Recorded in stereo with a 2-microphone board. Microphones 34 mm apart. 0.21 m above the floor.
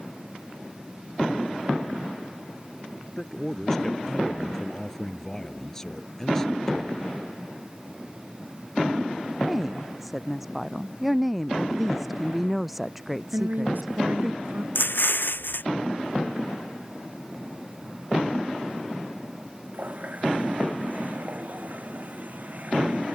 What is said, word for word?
Strict orders kept anyone from offering violence or insult. Hey, said Miss Bydel, your name at least can be no such great secret.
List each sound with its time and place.
3.2 s a man speaking: 15° left (ahead or behind)
9.4 s a woman speaking: 5° right (ahead or behind)
13.3 s a woman speaking: 60° right (ahead or behind)
14.8 s an explosion: 75° left (ahead or behind)
19.7 s a running tap: 50° right (ahead or behind)